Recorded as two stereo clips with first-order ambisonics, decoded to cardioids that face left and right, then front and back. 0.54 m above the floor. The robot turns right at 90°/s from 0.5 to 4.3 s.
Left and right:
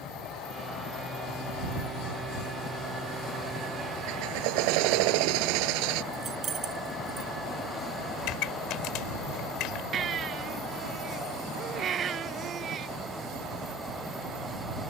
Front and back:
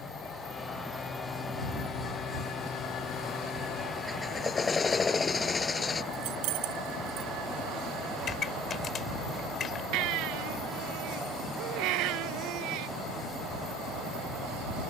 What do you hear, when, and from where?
4.1 s a drill: 95° right; by 6.0 s 75° right
6.1 s keys jangling: 155° right
8.2 s a pop: 60° left
9.9 s a baby crying: 150° right